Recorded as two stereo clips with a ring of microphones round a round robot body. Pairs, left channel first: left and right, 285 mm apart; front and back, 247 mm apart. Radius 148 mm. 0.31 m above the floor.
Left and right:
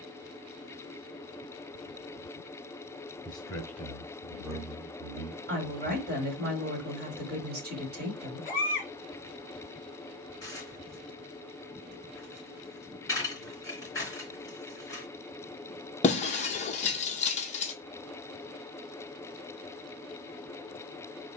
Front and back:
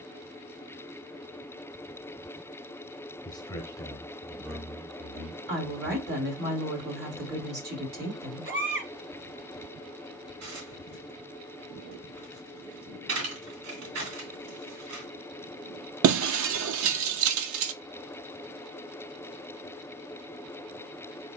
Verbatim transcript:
Stretched out, rose, I will write them if my lord will have the goodness to dictate them.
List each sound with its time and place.
3.2 s a man speaking: 40° left, 1.3 m; by 6.3 s 115° right, 1.7 m
5.5 s a woman speaking: 140° right, 2 m
8.4 s a baby crying: 150° left, 1.7 m
10.4 s dishes clattering: 170° left, 2.5 m
16.0 s breaking glass: 155° left, 0.5 m